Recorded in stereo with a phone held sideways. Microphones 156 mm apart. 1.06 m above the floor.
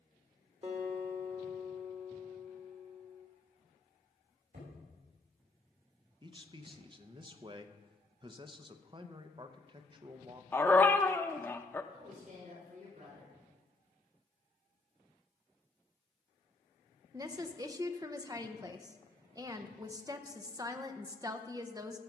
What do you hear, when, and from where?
0.6 s a guitar: 35° right (ahead or behind), 1.5 m
4.5 s hammering: 75° right (ahead or behind), 6.5 m
6.2 s a man speaking: 30° right (ahead or behind), 0.8 m
10.5 s a dog barking: 15° left (ahead or behind), 0.6 m
11.9 s a woman speaking: 55° right (ahead or behind), 4.5 m
17.1 s a woman speaking: 20° right (ahead or behind), 0.6 m